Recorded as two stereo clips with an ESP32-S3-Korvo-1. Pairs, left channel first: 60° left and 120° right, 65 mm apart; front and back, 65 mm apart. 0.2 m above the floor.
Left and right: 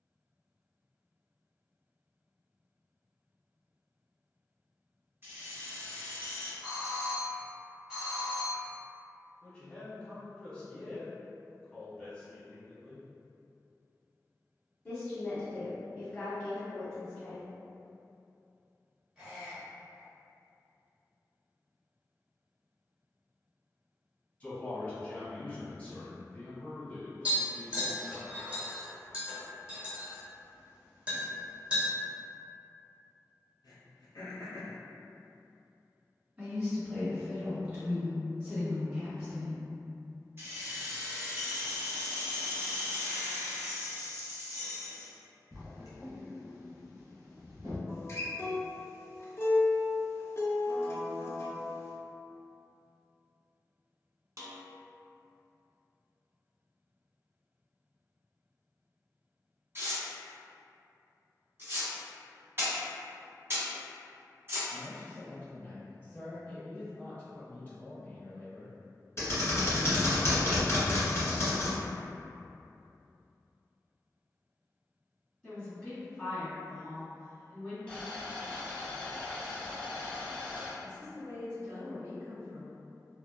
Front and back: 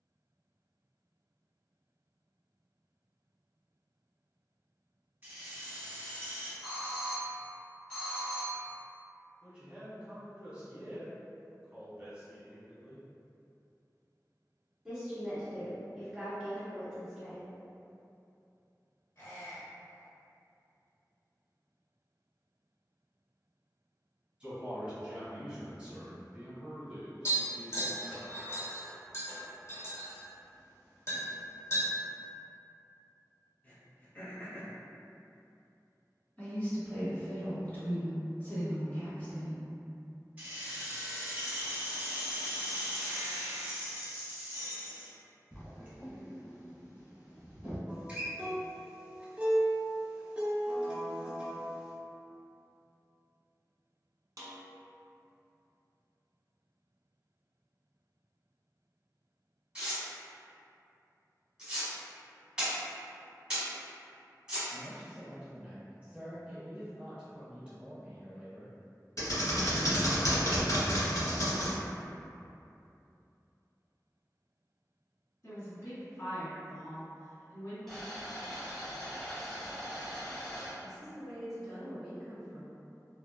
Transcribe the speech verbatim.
"What you have in common with us yet," called Betsy indignantly. This she meant to do, if God gave her wits and strength. So far as the Japanese are concerned, the Emperor lives. He is... I used to play the fiddle between them, sitting on the capstan. Why is she so hard to find? Sir, it needeth not to put me to more pain or labor. There was a big fire in the hall, and when... This is the way it's done where we come from.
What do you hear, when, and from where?
5.2 s keys jangling: 145° right, 1.2 m
6.6 s a doorbell: 55° right, 1.6 m
9.4 s a man speaking: 120° left, 1.1 m
14.8 s a woman speaking: 115° left, 1.1 m
19.1 s a squeak: 40° right, 1.9 m
24.4 s a man speaking: 110° left, 1.5 m
27.2 s tapping: 45° right, 1.6 m
33.6 s throat clearing: 65° left, 0.8 m
36.4 s a woman speaking: 55° right, 1.9 m
40.4 s keys jangling: 130° right, 1.2 m
45.5 s writing: 115° right, 1.3 m
47.9 s a guitar: 110° left, 0.6 m
54.4 s a snare drum: 155° right, 0.6 m
59.8 s tearing paper: 110° right, 1.3 m
64.7 s a man speaking: 120° left, 1.5 m
69.2 s typing on a keyboard: 20° left, 1.9 m
75.4 s a woman speaking: 10° right, 2.0 m
77.9 s boiling: 80° left, 1.0 m
80.8 s a woman speaking: 90° right, 1.4 m